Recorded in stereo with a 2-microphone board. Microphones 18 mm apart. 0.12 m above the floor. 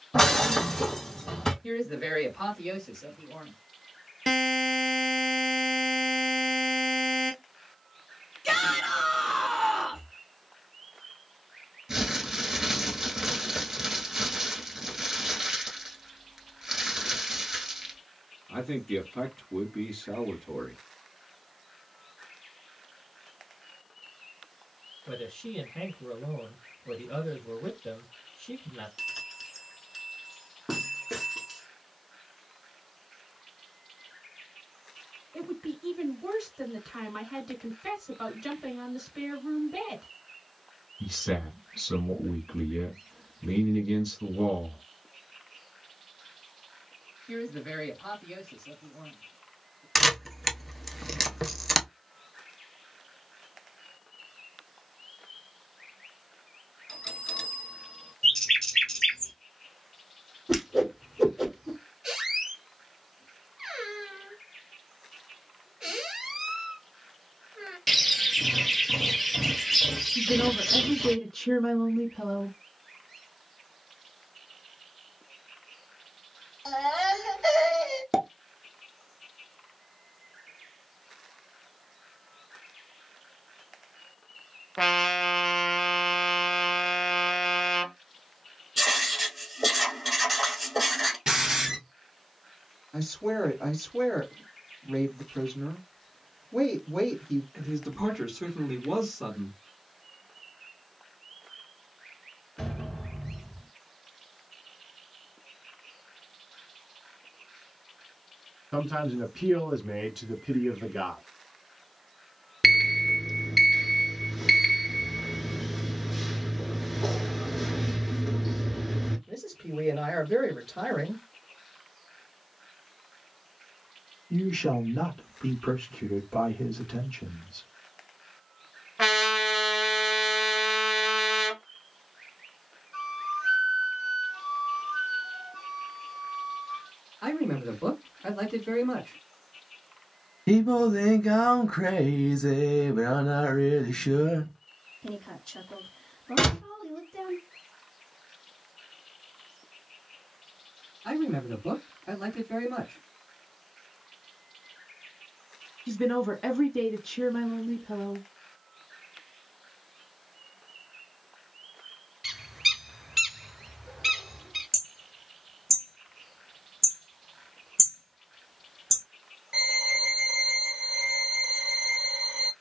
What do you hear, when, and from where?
0.1 s breaking glass: 30° left (ahead or behind), 1.8 m
1.6 s a woman speaking: 30° left (ahead or behind), 1.8 m
4.3 s a buzzer: centre (ahead or behind), 0.5 m
8.4 s a shout: 10° left (ahead or behind), 1.1 m
11.9 s crumpling: 30° right (ahead or behind), 1.3 m
18.5 s a man speaking: 35° left (ahead or behind), 1.8 m
25.1 s a man speaking: 25° left (ahead or behind), 2 m
29.0 s a bell: 10° right (ahead or behind), 0.7 m
35.3 s a woman speaking: 10° right (ahead or behind), 1.2 m
41.0 s a man speaking: centre (ahead or behind), 1.5 m
47.3 s a woman speaking: 35° left (ahead or behind), 1.6 m
50.0 s a camera shutter: 5° left (ahead or behind), 0.6 m
56.9 s a bell: 35° left (ahead or behind), 1.0 m
58.2 s a bird: 30° left (ahead or behind), 1.0 m
60.5 s a whoosh: 15° right (ahead or behind), 0.8 m
62.0 s a squeak: 30° right (ahead or behind), 1.3 m
67.9 s a bird: 5° left (ahead or behind), 0.5 m
70.2 s a woman speaking: 20° left (ahead or behind), 1.2 m
76.7 s a baby crying: 10° left (ahead or behind), 1.7 m
78.1 s a pop: 25° right (ahead or behind), 0.5 m
84.8 s a trumpet: 20° left (ahead or behind), 0.5 m
88.8 s writing: 5° right (ahead or behind), 0.9 m
91.3 s a hiss: 35° right (ahead or behind), 1.4 m
92.9 s a woman speaking: 5° left (ahead or behind), 1.8 m
97.5 s a man speaking: centre (ahead or behind), 1.5 m
102.6 s an explosion: 20° left (ahead or behind), 2 m
108.7 s a man speaking: 25° right (ahead or behind), 1.1 m
112.6 s a sliding door: centre (ahead or behind), 0.6 m
119.3 s a man speaking: centre (ahead or behind), 1.6 m
124.3 s a man speaking: 20° left (ahead or behind), 1.8 m
129.0 s a trumpet: 5° right (ahead or behind), 1.2 m
132.9 s a flute: 15° right (ahead or behind), 1.7 m
137.2 s a man speaking: 5° right (ahead or behind), 1.8 m
140.5 s singing: 35° left (ahead or behind), 0.6 m
145.0 s a woman speaking: 35° left (ahead or behind), 1.6 m
146.4 s a door slam: 40° left (ahead or behind), 1.5 m
151.0 s a man speaking: 10° left (ahead or behind), 2 m
155.9 s a woman speaking: 20° left (ahead or behind), 1.3 m
162.2 s a bird: 20° right (ahead or behind), 0.8 m
164.7 s hammering: 10° left (ahead or behind), 0.9 m
169.5 s a violin: 65° right (ahead or behind), 0.5 m